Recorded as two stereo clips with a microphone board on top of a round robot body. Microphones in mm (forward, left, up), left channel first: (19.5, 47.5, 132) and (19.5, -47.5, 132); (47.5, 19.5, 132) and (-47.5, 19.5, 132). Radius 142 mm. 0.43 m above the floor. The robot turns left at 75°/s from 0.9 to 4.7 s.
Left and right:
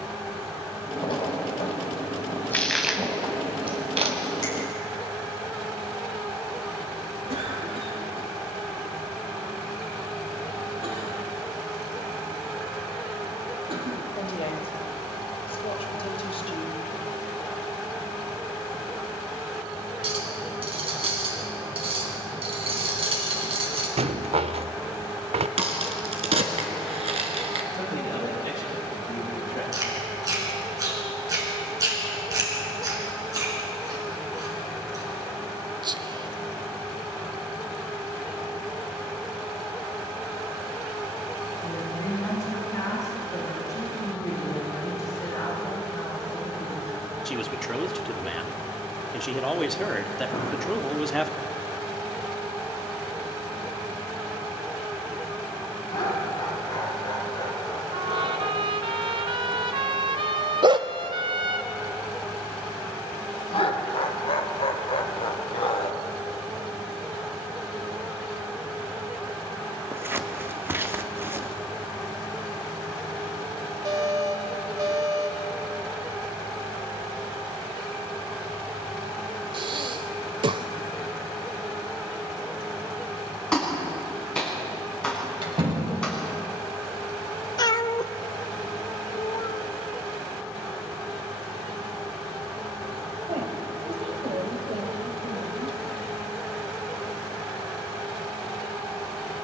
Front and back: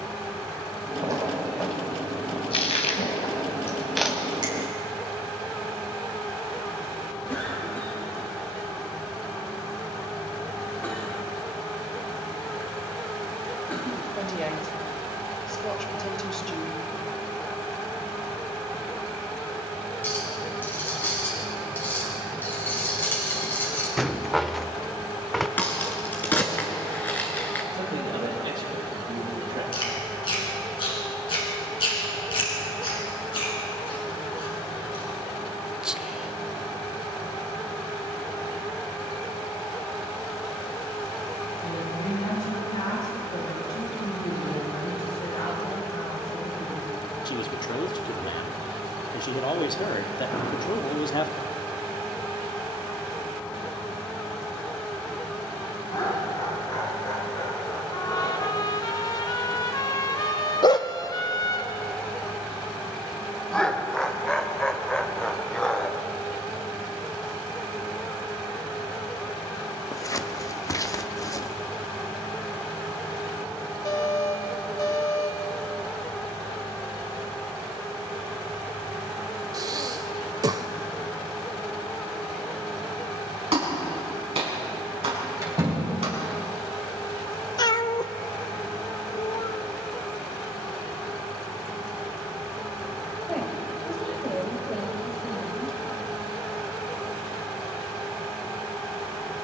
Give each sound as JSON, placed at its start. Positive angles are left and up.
{"t": 1.0, "sound": "a splash", "azimuth_deg": 135, "distance_m": 2.5}
{"t": 4.4, "sound": "a finger snap", "azimuth_deg": 140, "distance_m": 5.0}
{"t": 7.3, "sound": "a cough", "azimuth_deg": -70, "distance_m": 6.0}
{"t": 14.2, "sound": "a woman speaking", "azimuth_deg": 85, "distance_m": 2.5}
{"t": 20.0, "sound": "a clink", "azimuth_deg": -70, "distance_m": 3.5}
{"t": 24.0, "sound": "a rattle", "azimuth_deg": -90, "distance_m": 0.6}
{"t": 25.6, "sound": "a crack", "azimuth_deg": -70, "distance_m": 1.8}
{"t": 27.7, "sound": "a man speaking", "azimuth_deg": 145, "distance_m": 9.0}
{"t": 29.7, "sound": "chewing", "azimuth_deg": -35, "distance_m": 4.0}
{"t": 35.8, "sound": "whispering", "azimuth_deg": -100, "distance_m": 1.2}
{"t": 41.6, "sound": "a woman speaking", "azimuth_deg": 40, "distance_m": 10.0}
{"t": 47.2, "sound": "a man speaking", "azimuth_deg": 5, "distance_m": 1.4}
{"t": 50.3, "sound": "an explosion", "azimuth_deg": 50, "distance_m": 8.5}
{"t": 55.9, "sound": "laughter", "azimuth_deg": 50, "distance_m": 9.0}
{"t": 57.9, "sound": "a trumpet", "azimuth_deg": -55, "distance_m": 0.9}
{"t": 60.6, "sound": "a dog barking", "azimuth_deg": -45, "distance_m": 0.6}
{"t": 63.5, "sound": "laughter", "azimuth_deg": 80, "distance_m": 1.9}
{"t": 69.9, "sound": "scissors", "azimuth_deg": -30, "distance_m": 1.0}
{"t": 73.8, "sound": "an alarm", "azimuth_deg": -45, "distance_m": 3.0}
{"t": 79.5, "sound": "breathing", "azimuth_deg": -125, "distance_m": 0.5}
{"t": 83.5, "sound": "a clap", "azimuth_deg": 170, "distance_m": 5.0}
{"t": 85.4, "sound": "a door slam", "azimuth_deg": -125, "distance_m": 4.0}
{"t": 87.6, "sound": "a cat meowing", "azimuth_deg": 45, "distance_m": 0.5}
{"t": 93.3, "sound": "a woman speaking", "azimuth_deg": -85, "distance_m": 3.5}